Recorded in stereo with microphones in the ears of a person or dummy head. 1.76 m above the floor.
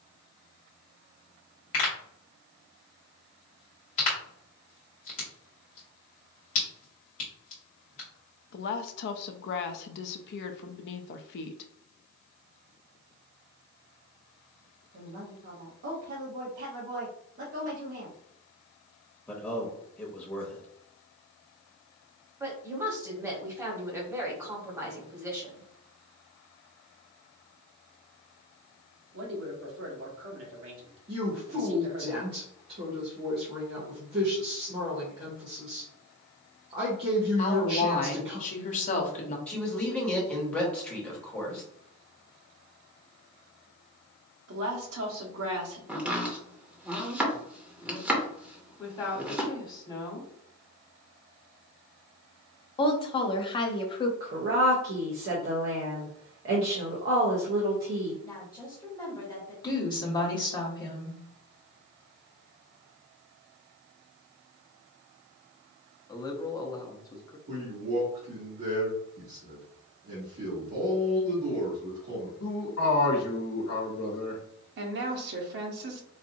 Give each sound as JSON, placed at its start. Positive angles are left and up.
{"t": 1.7, "sound": "a pop", "side_deg": 35, "distance_m": 1.0}
{"t": 8.5, "sound": "a woman speaking", "side_deg": 55, "distance_m": 0.5}
{"t": 14.9, "sound": "a woman speaking", "side_deg": -50, "distance_m": 0.9}
{"t": 19.3, "sound": "a man speaking", "side_deg": 5, "distance_m": 0.8}
{"t": 22.4, "sound": "a woman speaking", "side_deg": -15, "distance_m": 1.3}
{"t": 29.1, "sound": "a man speaking", "side_deg": -75, "distance_m": 1.3}
{"t": 31.1, "sound": "a woman speaking", "side_deg": -25, "distance_m": 0.6}
{"t": 37.4, "sound": "a woman speaking", "side_deg": 40, "distance_m": 0.8}
{"t": 39.5, "sound": "a man speaking", "side_deg": 10, "distance_m": 1.2}
{"t": 44.5, "sound": "a woman speaking", "side_deg": -80, "distance_m": 1.3}
{"t": 45.9, "sound": "chopping", "side_deg": -10, "distance_m": 0.7}
{"t": 48.8, "sound": "a woman speaking", "side_deg": 30, "distance_m": 1.3}
{"t": 52.8, "sound": "a woman speaking", "side_deg": 30, "distance_m": 0.6}
{"t": 54.2, "sound": "a woman speaking", "side_deg": -45, "distance_m": 0.6}
{"t": 58.2, "sound": "a woman speaking", "side_deg": 25, "distance_m": 1.2}
{"t": 59.6, "sound": "a woman speaking", "side_deg": 25, "distance_m": 1.2}
{"t": 66.1, "sound": "a man speaking", "side_deg": 25, "distance_m": 0.8}
{"t": 67.5, "sound": "a man speaking", "side_deg": -50, "distance_m": 1.7}
{"t": 72.4, "sound": "a man speaking", "side_deg": 80, "distance_m": 0.9}
{"t": 74.8, "sound": "a woman speaking", "side_deg": -60, "distance_m": 0.9}